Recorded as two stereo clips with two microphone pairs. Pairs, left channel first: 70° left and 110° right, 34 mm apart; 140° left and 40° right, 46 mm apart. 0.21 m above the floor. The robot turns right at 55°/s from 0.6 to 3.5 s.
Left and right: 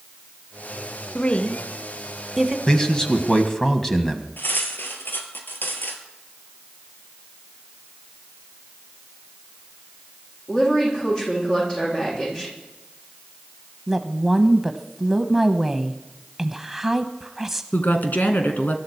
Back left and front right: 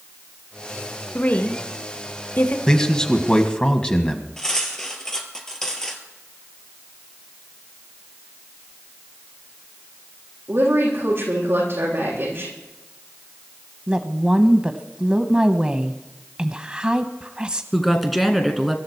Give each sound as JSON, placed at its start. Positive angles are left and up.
{"t": 1.1, "sound": "a woman speaking", "azimuth_deg": 100, "distance_m": 1.4}
{"t": 2.7, "sound": "a man speaking", "azimuth_deg": 80, "distance_m": 1.7}
{"t": 4.4, "sound": "cutlery clinking", "azimuth_deg": 65, "distance_m": 2.5}
{"t": 10.5, "sound": "a woman speaking", "azimuth_deg": 0, "distance_m": 9.5}
{"t": 13.9, "sound": "a woman speaking", "azimuth_deg": -45, "distance_m": 1.0}
{"t": 17.7, "sound": "a woman speaking", "azimuth_deg": 55, "distance_m": 1.8}